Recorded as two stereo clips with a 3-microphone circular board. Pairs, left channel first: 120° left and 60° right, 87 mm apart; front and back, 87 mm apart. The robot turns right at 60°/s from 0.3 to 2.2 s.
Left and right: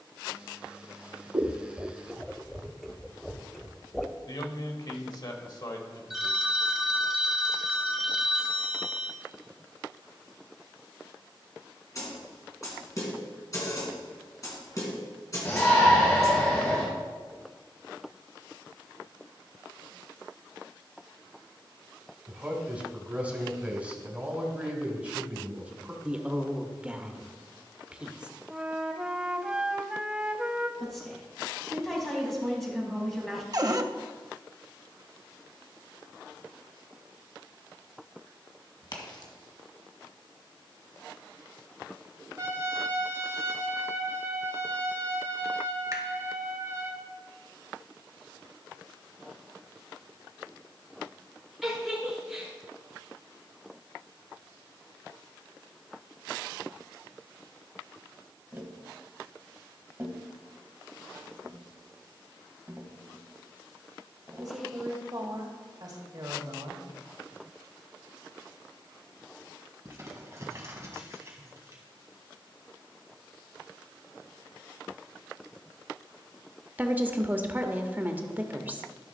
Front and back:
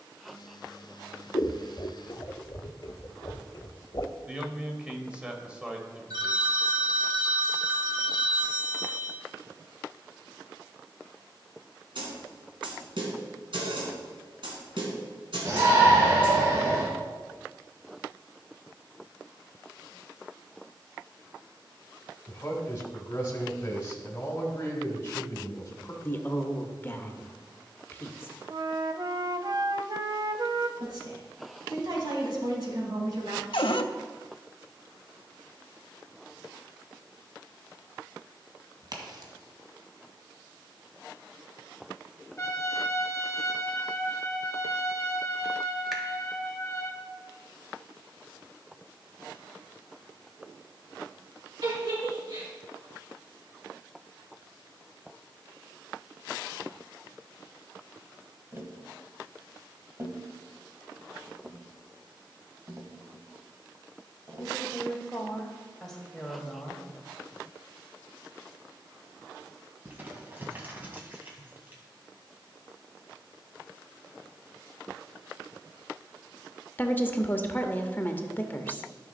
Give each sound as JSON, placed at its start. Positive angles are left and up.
{"t": 1.3, "sound": "scissors", "azimuth_deg": -20, "distance_m": 0.6}
{"t": 4.3, "sound": "a man speaking", "azimuth_deg": 105, "distance_m": 1.4}
{"t": 6.1, "sound": "a phone ringing", "azimuth_deg": -150, "distance_m": 1.2}
{"t": 11.9, "sound": "a snare drum", "azimuth_deg": 170, "distance_m": 2.5}
{"t": 15.4, "sound": "a shout", "azimuth_deg": 165, "distance_m": 1.4}
{"t": 22.3, "sound": "a man speaking", "azimuth_deg": -10, "distance_m": 1.5}
{"t": 26.0, "sound": "a man speaking", "azimuth_deg": 0, "distance_m": 0.9}
{"t": 28.5, "sound": "a flute", "azimuth_deg": -140, "distance_m": 0.5}
{"t": 30.8, "sound": "a woman speaking", "azimuth_deg": -155, "distance_m": 3.0}
{"t": 33.5, "sound": "a cupboard door", "azimuth_deg": -15, "distance_m": 0.6}
{"t": 38.8, "sound": "a crack", "azimuth_deg": 150, "distance_m": 1.7}
{"t": 42.4, "sound": "a trumpet", "azimuth_deg": -40, "distance_m": 1.6}
{"t": 45.9, "sound": "a finger snap", "azimuth_deg": -95, "distance_m": 1.7}
{"t": 51.6, "sound": "a giggle", "azimuth_deg": -150, "distance_m": 4.5}
{"t": 58.5, "sound": "tapping", "azimuth_deg": -125, "distance_m": 1.2}
{"t": 64.4, "sound": "a woman speaking", "azimuth_deg": -85, "distance_m": 1.9}
{"t": 69.8, "sound": "crumpling", "azimuth_deg": -115, "distance_m": 1.9}
{"t": 76.8, "sound": "a woman speaking", "azimuth_deg": -25, "distance_m": 0.8}